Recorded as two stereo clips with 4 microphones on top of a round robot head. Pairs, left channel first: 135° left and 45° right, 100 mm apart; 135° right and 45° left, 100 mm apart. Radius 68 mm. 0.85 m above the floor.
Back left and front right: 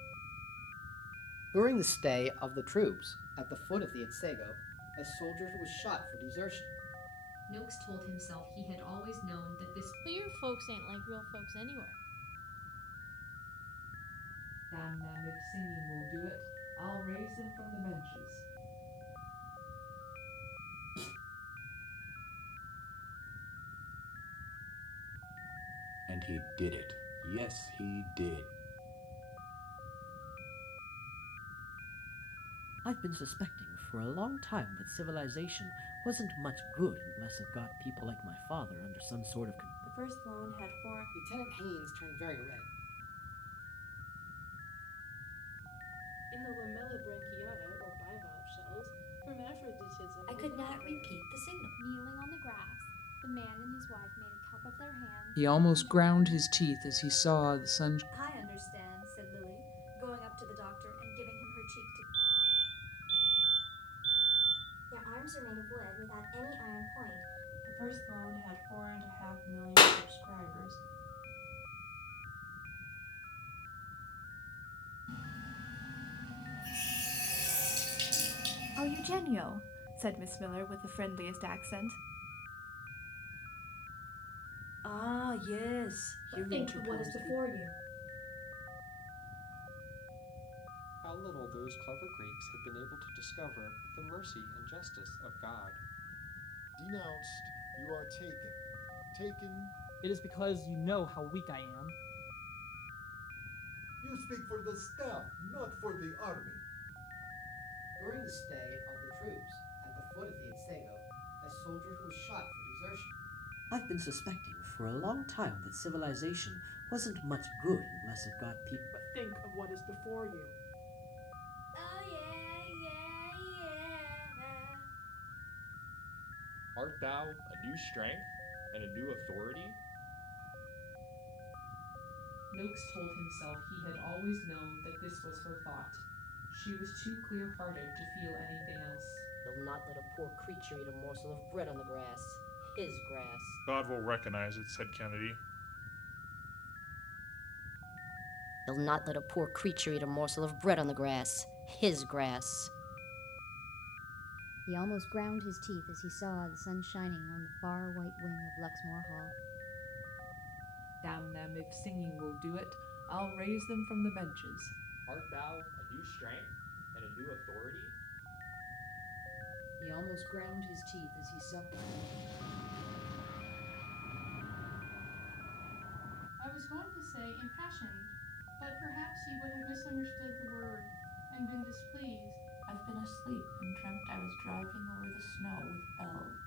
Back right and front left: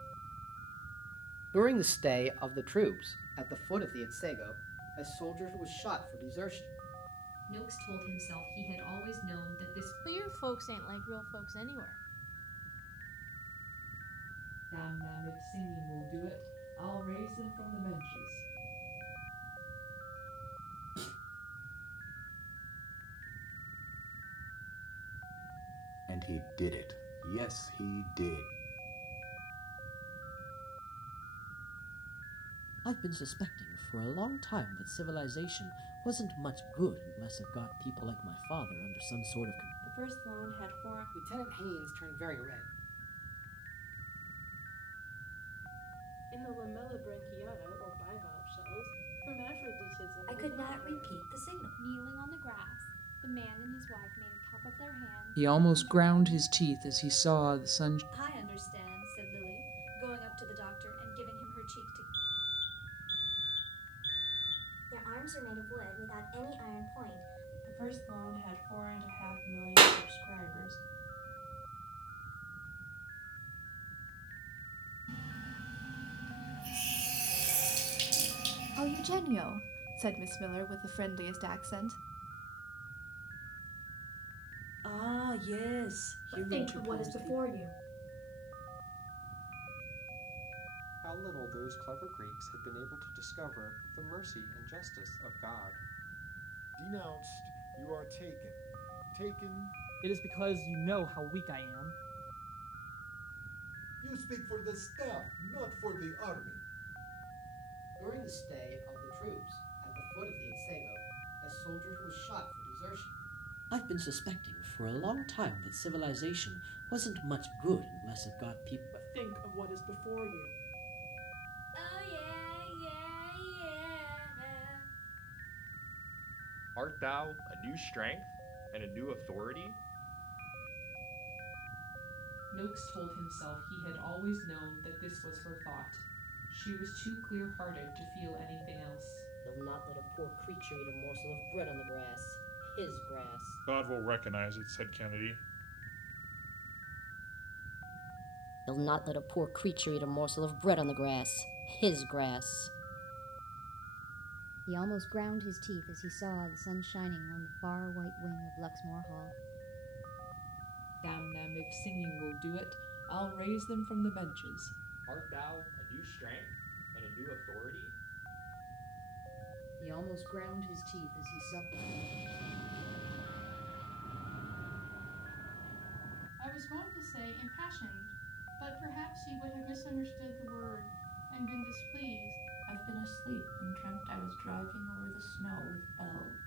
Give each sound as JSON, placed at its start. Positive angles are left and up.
{"t": 1.5, "sound": "a man speaking", "azimuth_deg": -20, "distance_m": 1.0}
{"t": 7.5, "sound": "a woman speaking", "azimuth_deg": 35, "distance_m": 10.0}
{"t": 10.1, "sound": "a woman speaking", "azimuth_deg": -80, "distance_m": 1.0}
{"t": 14.7, "sound": "a woman speaking", "azimuth_deg": 35, "distance_m": 6.5}
{"t": 21.0, "sound": "a snare drum", "azimuth_deg": 0, "distance_m": 6.0}
{"t": 26.1, "sound": "a man speaking", "azimuth_deg": -80, "distance_m": 1.4}
{"t": 32.9, "sound": "a man speaking", "azimuth_deg": -115, "distance_m": 0.7}
{"t": 39.8, "sound": "a woman speaking", "azimuth_deg": 70, "distance_m": 2.5}
{"t": 41.1, "sound": "a man speaking", "azimuth_deg": 120, "distance_m": 3.0}
{"t": 46.3, "sound": "a woman speaking", "azimuth_deg": 130, "distance_m": 4.0}
{"t": 50.3, "sound": "a woman speaking", "azimuth_deg": 160, "distance_m": 3.5}
{"t": 51.8, "sound": "a woman speaking", "azimuth_deg": 80, "distance_m": 2.0}
{"t": 55.4, "sound": "a woman speaking", "azimuth_deg": 90, "distance_m": 0.7}
{"t": 58.1, "sound": "a woman speaking", "azimuth_deg": 20, "distance_m": 3.5}
{"t": 62.1, "sound": "a fire alarm", "azimuth_deg": 30, "distance_m": 10.0}
{"t": 64.9, "sound": "a woman speaking", "azimuth_deg": 5, "distance_m": 5.0}
{"t": 67.6, "sound": "a woman speaking", "azimuth_deg": 5, "distance_m": 8.0}
{"t": 69.8, "sound": "a clap", "azimuth_deg": 90, "distance_m": 1.8}
{"t": 75.1, "sound": "a running tap", "azimuth_deg": 5, "distance_m": 7.0}
{"t": 78.8, "sound": "a woman speaking", "azimuth_deg": 20, "distance_m": 1.3}
{"t": 84.8, "sound": "a woman speaking", "azimuth_deg": 60, "distance_m": 2.0}
{"t": 86.3, "sound": "a woman speaking", "azimuth_deg": -5, "distance_m": 5.5}
{"t": 91.0, "sound": "a man speaking", "azimuth_deg": 105, "distance_m": 2.0}
{"t": 96.8, "sound": "a man speaking", "azimuth_deg": 110, "distance_m": 1.3}
{"t": 100.0, "sound": "a man speaking", "azimuth_deg": 95, "distance_m": 0.6}
{"t": 104.0, "sound": "a man speaking", "azimuth_deg": 30, "distance_m": 5.0}
{"t": 108.0, "sound": "a man speaking", "azimuth_deg": 10, "distance_m": 7.0}
{"t": 113.7, "sound": "a man speaking", "azimuth_deg": 20, "distance_m": 1.7}
{"t": 118.9, "sound": "a woman speaking", "azimuth_deg": 60, "distance_m": 2.5}
{"t": 121.7, "sound": "singing", "azimuth_deg": 20, "distance_m": 4.5}
{"t": 126.8, "sound": "a man speaking", "azimuth_deg": -30, "distance_m": 1.3}
{"t": 132.5, "sound": "a woman speaking", "azimuth_deg": 15, "distance_m": 5.0}
{"t": 139.4, "sound": "a woman speaking", "azimuth_deg": -135, "distance_m": 2.5}
{"t": 143.7, "sound": "a man speaking", "azimuth_deg": 45, "distance_m": 1.2}
{"t": 148.7, "sound": "a woman speaking", "azimuth_deg": -130, "distance_m": 0.7}
{"t": 154.7, "sound": "a woman speaking", "azimuth_deg": 85, "distance_m": 0.6}
{"t": 161.0, "sound": "a woman speaking", "azimuth_deg": -115, "distance_m": 1.5}
{"t": 165.1, "sound": "a man speaking", "azimuth_deg": 75, "distance_m": 3.5}
{"t": 169.8, "sound": "a woman speaking", "azimuth_deg": 145, "distance_m": 3.0}
{"t": 171.7, "sound": "an explosion", "azimuth_deg": -175, "distance_m": 1.5}
{"t": 176.4, "sound": "a woman speaking", "azimuth_deg": 5, "distance_m": 7.0}
{"t": 182.7, "sound": "a woman speaking", "azimuth_deg": 45, "distance_m": 8.0}